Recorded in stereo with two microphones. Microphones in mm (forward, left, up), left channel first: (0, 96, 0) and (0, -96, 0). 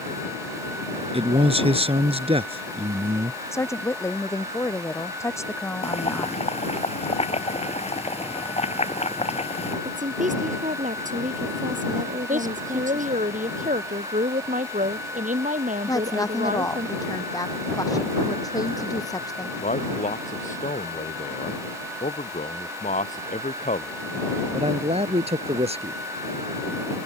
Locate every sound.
1.1 s a man speaking: 30° right (ahead or behind)
3.5 s a woman speaking: 15° left (ahead or behind)
5.8 s boiling: 35° left (ahead or behind)
9.8 s a woman speaking: 40° right (ahead or behind)
12.3 s a woman speaking: 40° right (ahead or behind)
15.9 s a woman speaking: 20° left (ahead or behind)
19.6 s a man speaking: 40° left (ahead or behind)
24.5 s a man speaking: 35° right (ahead or behind)